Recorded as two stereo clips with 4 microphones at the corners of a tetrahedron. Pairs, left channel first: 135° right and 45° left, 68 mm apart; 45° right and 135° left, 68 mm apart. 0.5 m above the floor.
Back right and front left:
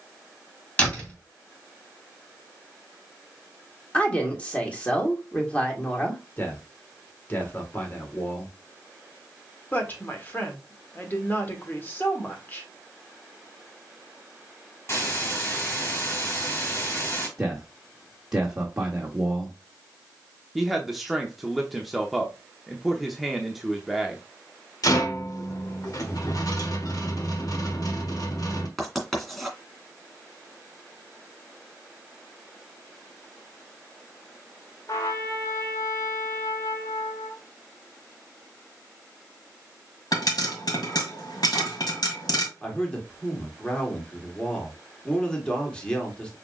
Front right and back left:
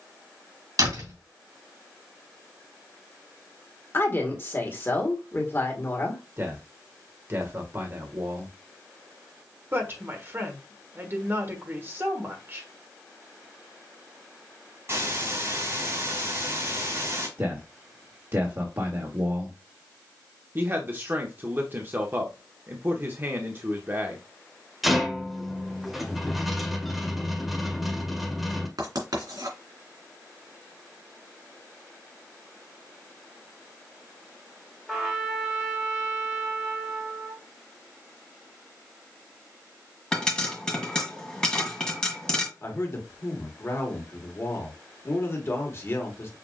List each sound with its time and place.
0.8 s a door slam: 155° left, 2.5 m
3.9 s a woman speaking: 75° right, 1.6 m
6.4 s a man speaking: 175° left, 1.7 m
9.7 s a woman speaking: 175° left, 1.5 m
14.9 s a hiss: straight behind, 3.5 m
17.4 s a man speaking: 125° left, 1.4 m
20.6 s a man speaking: 130° left, 0.8 m
24.8 s a rattle: 135° right, 1.2 m
28.8 s writing: 135° left, 2.5 m
34.9 s a trumpet: 140° right, 2 m
40.1 s a pop: 120° right, 1.8 m
42.6 s a man speaking: 65° right, 1.6 m